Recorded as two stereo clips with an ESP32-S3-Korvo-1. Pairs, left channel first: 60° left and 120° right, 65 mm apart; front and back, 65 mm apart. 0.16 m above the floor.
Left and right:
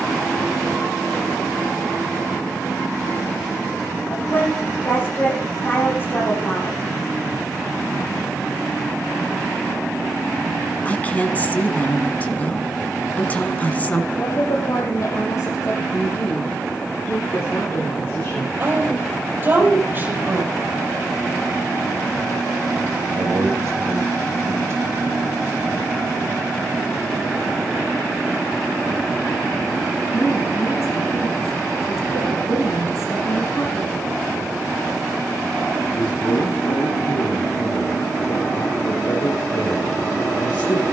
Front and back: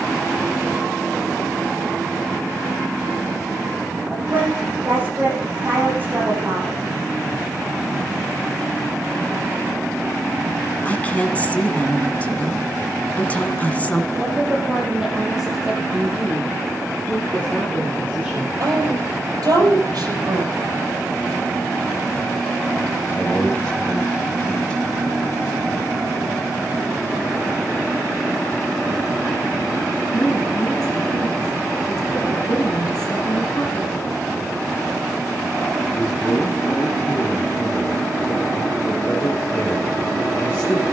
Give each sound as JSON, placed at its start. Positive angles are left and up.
{"t": 4.1, "sound": "a woman speaking", "azimuth_deg": 115, "distance_m": 9.5}
{"t": 10.8, "sound": "a woman speaking", "azimuth_deg": 35, "distance_m": 1.5}
{"t": 14.2, "sound": "a woman speaking", "azimuth_deg": 100, "distance_m": 5.5}
{"t": 15.9, "sound": "a woman speaking", "azimuth_deg": 110, "distance_m": 9.0}
{"t": 18.6, "sound": "a woman speaking", "azimuth_deg": 180, "distance_m": 5.5}
{"t": 23.1, "sound": "a man speaking", "azimuth_deg": -75, "distance_m": 4.0}
{"t": 30.1, "sound": "a woman speaking", "azimuth_deg": 15, "distance_m": 4.5}
{"t": 36.0, "sound": "a man speaking", "azimuth_deg": 55, "distance_m": 3.5}